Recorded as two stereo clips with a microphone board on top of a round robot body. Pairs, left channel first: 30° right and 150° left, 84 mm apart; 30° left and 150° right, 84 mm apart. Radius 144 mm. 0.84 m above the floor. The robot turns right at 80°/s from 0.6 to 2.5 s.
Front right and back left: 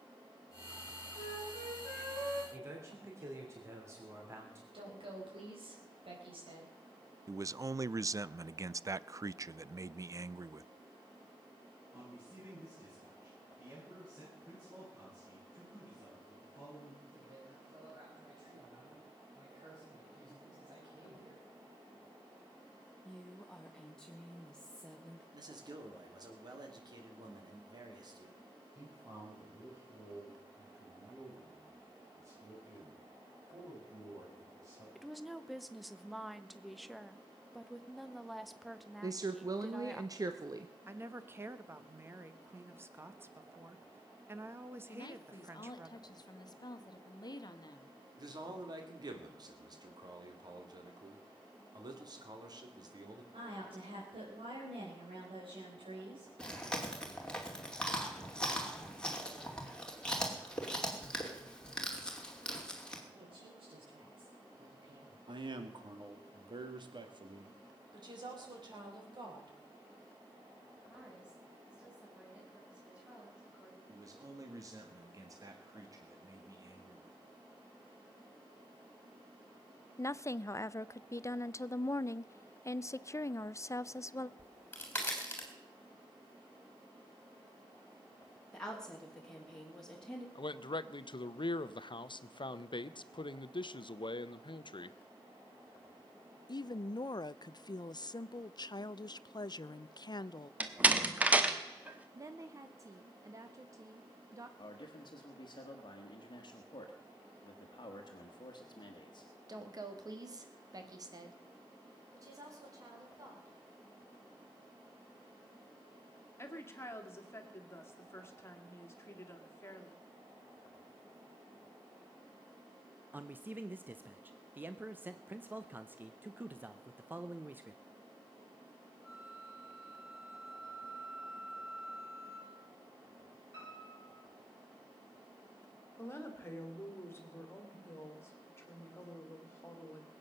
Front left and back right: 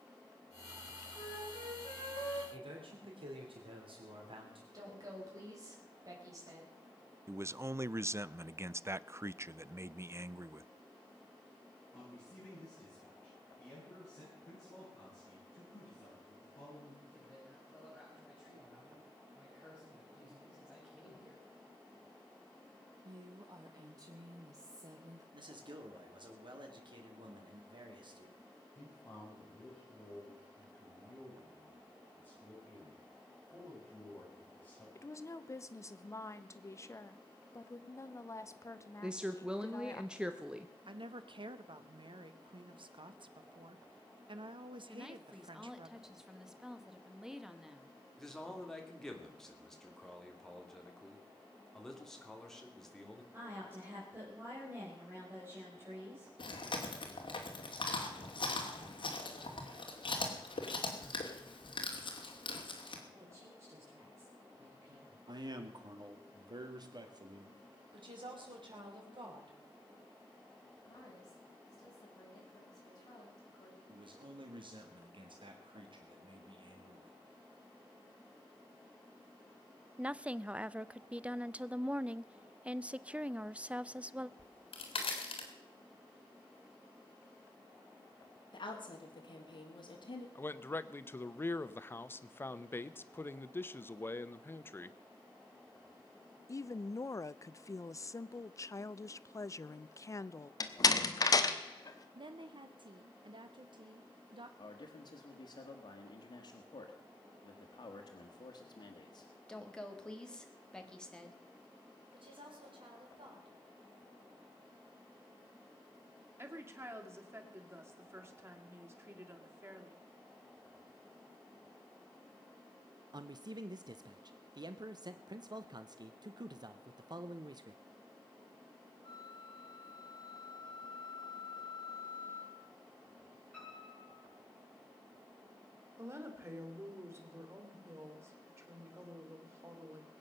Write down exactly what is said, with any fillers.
A virtue peculiar to those who are bound. Don't go, please, Becky said. It was only resentment against that creature that made me angry with. On receiving this dispatch, the Emperor sent Prince Volkonsky to Kutuzov with the following. You are entering the seventh. Missus Gilroy was a well-educated woman and very astute. He found a beautiful It was no business of mine, to be sure, but with none the less pertinacity. They served willingly and cheerfully. I never cared about Mary, Queen of Scots, before, and I always hated the French all it touches from the spells that have been laid on them. It is all that I can give them, said Mister Crawley apologetically. A little scholarship is the only... I ought to have put wire netting around those young trees. I am, Colonel, very respectfully. But she is also a child of God. It was only resentment against that creature that made me angry. Nothing, however, could be done until the morning, and securing ourselves as well. The outside of the campaign was intended. I went directly to the rear of the house and found Bates putting the dishes away in the pantry. Even Nora could feel a simple, childish pleasure in candle. Then they had tea, and after tea, Doc... Our differences will be settled by an international court, with the power to enforce its mandates. Don't go, please, Becky said. But she's also a child of God. Every child is affected thus the first time he is treated unfairly. On receiving this dispatch, the Emperor sent Prince Volkonsky to Kutuzov with the following rescript. Helena Pale rulers of her own hills, returned the other a little haughtily.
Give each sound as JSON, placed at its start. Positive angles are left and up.
{"t": 1.1, "sound": "a flute", "azimuth_deg": -40, "distance_m": 4.5}
{"t": 2.5, "sound": "a man speaking", "azimuth_deg": -155, "distance_m": 3.0}
{"t": 4.7, "sound": "a woman speaking", "azimuth_deg": 160, "distance_m": 4.5}
{"t": 7.3, "sound": "a man speaking", "azimuth_deg": 170, "distance_m": 0.5}
{"t": 11.9, "sound": "a man speaking", "azimuth_deg": 85, "distance_m": 9.5}
{"t": 17.1, "sound": "a man speaking", "azimuth_deg": 105, "distance_m": 6.0}
{"t": 23.1, "sound": "a woman speaking", "azimuth_deg": -110, "distance_m": 1.3}
{"t": 25.3, "sound": "a man speaking", "azimuth_deg": -175, "distance_m": 3.0}
{"t": 28.8, "sound": "a man speaking", "azimuth_deg": 95, "distance_m": 8.5}
{"t": 35.0, "sound": "a woman speaking", "azimuth_deg": 60, "distance_m": 1.1}
{"t": 39.0, "sound": "a woman speaking", "azimuth_deg": 135, "distance_m": 1.0}
{"t": 40.9, "sound": "a woman speaking", "azimuth_deg": -150, "distance_m": 1.2}
{"t": 44.9, "sound": "a woman speaking", "azimuth_deg": -65, "distance_m": 1.3}
{"t": 48.2, "sound": "a man speaking", "azimuth_deg": 115, "distance_m": 3.0}
{"t": 53.3, "sound": "a woman speaking", "azimuth_deg": 145, "distance_m": 4.5}
{"t": 56.4, "sound": "chewing", "azimuth_deg": 50, "distance_m": 2.5}
{"t": 63.1, "sound": "a woman speaking", "azimuth_deg": 155, "distance_m": 5.0}
{"t": 65.3, "sound": "a man speaking", "azimuth_deg": 175, "distance_m": 2.0}
{"t": 67.9, "sound": "a woman speaking", "azimuth_deg": -175, "distance_m": 4.5}
{"t": 70.9, "sound": "a woman speaking", "azimuth_deg": 75, "distance_m": 8.0}
{"t": 73.9, "sound": "a man speaking", "azimuth_deg": -165, "distance_m": 1.7}
{"t": 80.0, "sound": "a woman speaking", "azimuth_deg": -80, "distance_m": 0.5}
{"t": 84.4, "sound": "a crack", "azimuth_deg": 40, "distance_m": 3.0}
{"t": 88.5, "sound": "a woman speaking", "azimuth_deg": 50, "distance_m": 3.0}
{"t": 90.3, "sound": "a man speaking", "azimuth_deg": -35, "distance_m": 0.8}
{"t": 96.5, "sound": "a woman speaking", "azimuth_deg": -15, "distance_m": 0.6}
{"t": 100.6, "sound": "a door slam", "azimuth_deg": 75, "distance_m": 1.1}
{"t": 102.2, "sound": "a woman speaking", "azimuth_deg": -160, "distance_m": 0.9}
{"t": 104.6, "sound": "a man speaking", "azimuth_deg": 0, "distance_m": 1.4}
{"t": 109.5, "sound": "a woman speaking", "azimuth_deg": 110, "distance_m": 2.0}
{"t": 112.1, "sound": "a woman speaking", "azimuth_deg": -160, "distance_m": 4.5}
{"t": 116.4, "sound": "a woman speaking", "azimuth_deg": -90, "distance_m": 2.0}
{"t": 123.1, "sound": "a man speaking", "azimuth_deg": -150, "distance_m": 0.7}
{"t": 129.0, "sound": "a flute", "azimuth_deg": 70, "distance_m": 5.0}
{"t": 133.5, "sound": "a piano", "azimuth_deg": 105, "distance_m": 8.5}
{"t": 136.0, "sound": "a woman speaking", "azimuth_deg": -90, "distance_m": 2.5}